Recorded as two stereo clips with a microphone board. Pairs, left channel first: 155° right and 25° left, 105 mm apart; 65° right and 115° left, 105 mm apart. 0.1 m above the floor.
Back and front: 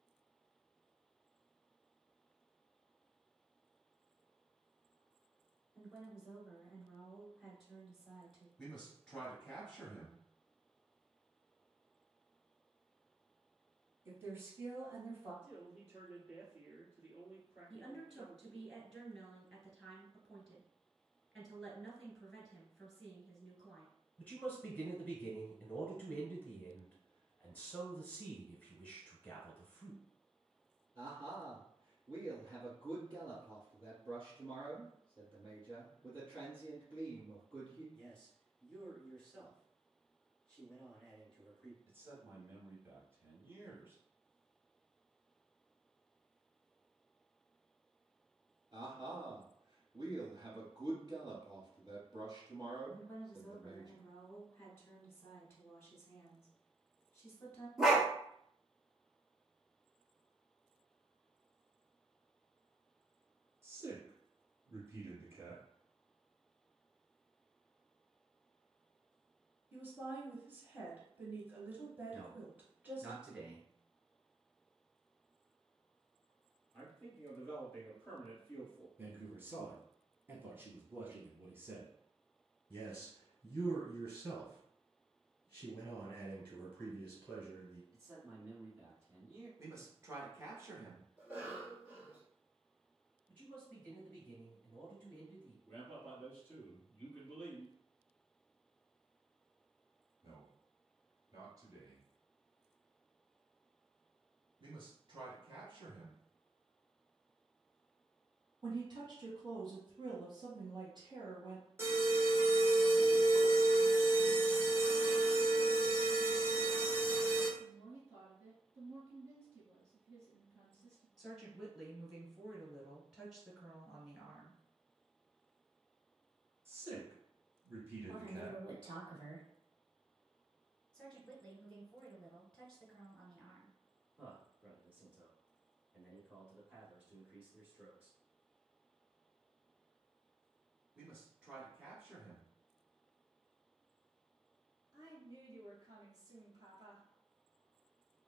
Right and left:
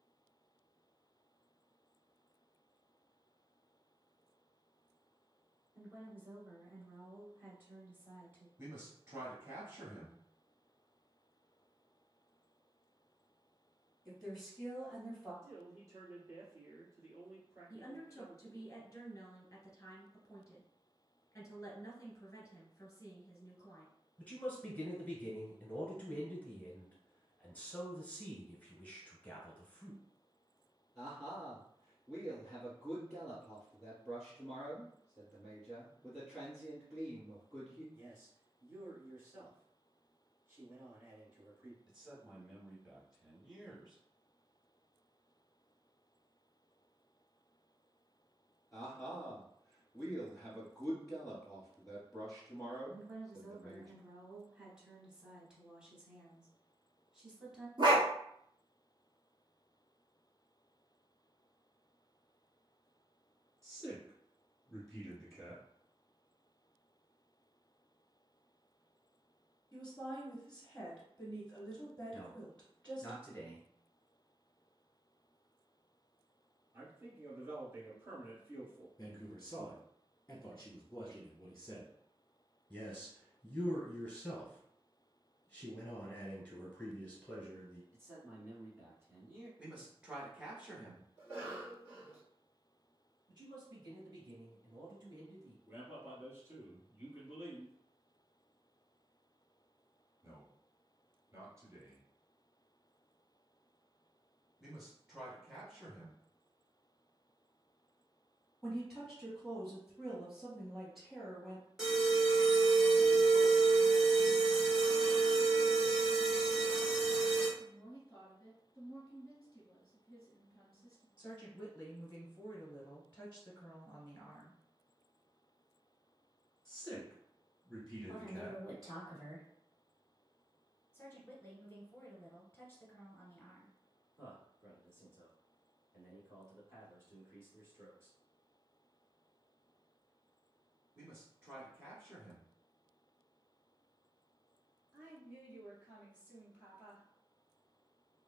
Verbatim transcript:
And when it was over and Raul had turned aside to... We must try to capture him. If their skill and their fault... Still, he turned a deaf ear to the only practical... He undertook to be at Durnmelling at the time appointed, and to let nothing prevent him from seeing his new client. But you must begin at the beginning in order to end at the end, and sow the seed if you wish to gather the fruit. Aha! We'll have a good gallop after that brush tomorrow, said the Major, with a transient gleam of good humour. Yes, you're yourself, she went on, adding to her creep. It set my memory back ten years. Aha! We'll have a good gallop after that brush tomorrow, and when it was over and Raul had turned aside to wash his hands, she slipped on... Sick, repeated the cat. He was lying with his head beneath a little bed no, quilt. Just not today. I'm thinking of developing a permanent field force. Vancouver saw it and thought she was blushing at what he said. Yes, you're yourself, she went on, adding to her previous pleasure the... It set my memory back ten years. We must try to capture him. But you must begin at the beginning in order to end at the... Ramp up on those two. You can believe. No, not today. We must try to capture him. When he touched her clothes, a thrill of something like terror went... The more he thought of it, the more convinced he was of his inconsistency. Sergeant Whitley, moving forward a little, touched the colonel on the arm. Sick, repeated well, the cat. I never would talk of her. Sergeant Whitley, moving forward a little, touched the colonel on the arm. Huh, grunted Jacinto, and then he called to the paddlers to increase their strokes. We must try to capture him. I knew you were coming soon, Papa.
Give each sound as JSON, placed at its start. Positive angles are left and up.
{"t": 5.8, "sound": "a woman speaking", "azimuth_deg": 105, "distance_m": 1.6}
{"t": 8.6, "sound": "a man speaking", "azimuth_deg": 125, "distance_m": 2.0}
{"t": 14.1, "sound": "a woman speaking", "azimuth_deg": 20, "distance_m": 1.4}
{"t": 15.4, "sound": "a man speaking", "azimuth_deg": 80, "distance_m": 1.6}
{"t": 17.7, "sound": "a woman speaking", "azimuth_deg": -85, "distance_m": 1.4}
{"t": 24.2, "sound": "a man speaking", "azimuth_deg": -110, "distance_m": 1.1}
{"t": 30.9, "sound": "a man speaking", "azimuth_deg": 20, "distance_m": 1.7}
{"t": 37.9, "sound": "a man speaking", "azimuth_deg": 130, "distance_m": 1.5}
{"t": 41.9, "sound": "a man speaking", "azimuth_deg": 40, "distance_m": 1.3}
{"t": 48.7, "sound": "a man speaking", "azimuth_deg": 20, "distance_m": 1.4}
{"t": 52.9, "sound": "a woman speaking", "azimuth_deg": -175, "distance_m": 1.1}
{"t": 57.8, "sound": "a dog barking", "azimuth_deg": 110, "distance_m": 0.7}
{"t": 63.6, "sound": "a man speaking", "azimuth_deg": 15, "distance_m": 1.8}
{"t": 69.7, "sound": "a woman speaking", "azimuth_deg": -15, "distance_m": 1.1}
{"t": 72.1, "sound": "a man speaking", "azimuth_deg": -45, "distance_m": 1.3}
{"t": 76.7, "sound": "a man speaking", "azimuth_deg": 145, "distance_m": 1.5}
{"t": 79.0, "sound": "a man speaking", "azimuth_deg": -15, "distance_m": 1.1}
{"t": 82.7, "sound": "a man speaking", "azimuth_deg": -110, "distance_m": 1.3}
{"t": 87.9, "sound": "a man speaking", "azimuth_deg": 65, "distance_m": 1.5}
{"t": 89.6, "sound": "a man speaking", "azimuth_deg": 45, "distance_m": 1.2}
{"t": 91.2, "sound": "a cough", "azimuth_deg": 70, "distance_m": 1.3}
{"t": 93.3, "sound": "a man speaking", "azimuth_deg": 130, "distance_m": 2.0}
{"t": 95.7, "sound": "a man speaking", "azimuth_deg": 145, "distance_m": 1.6}
{"t": 100.2, "sound": "a man speaking", "azimuth_deg": 65, "distance_m": 1.7}
{"t": 104.6, "sound": "a man speaking", "azimuth_deg": 25, "distance_m": 1.7}
{"t": 108.6, "sound": "a woman speaking", "azimuth_deg": 25, "distance_m": 1.8}
{"t": 111.8, "sound": "an alarm", "azimuth_deg": 35, "distance_m": 1.1}
{"t": 117.6, "sound": "a woman speaking", "azimuth_deg": 5, "distance_m": 1.3}
{"t": 121.2, "sound": "a woman speaking", "azimuth_deg": -80, "distance_m": 1.1}
{"t": 126.7, "sound": "a man speaking", "azimuth_deg": 5, "distance_m": 1.1}
{"t": 128.1, "sound": "a woman speaking", "azimuth_deg": 75, "distance_m": 1.8}
{"t": 130.9, "sound": "a woman speaking", "azimuth_deg": -95, "distance_m": 1.1}
{"t": 134.2, "sound": "a man speaking", "azimuth_deg": 90, "distance_m": 1.6}
{"t": 140.9, "sound": "a man speaking", "azimuth_deg": 90, "distance_m": 1.5}
{"t": 144.9, "sound": "a woman speaking", "azimuth_deg": 45, "distance_m": 1.3}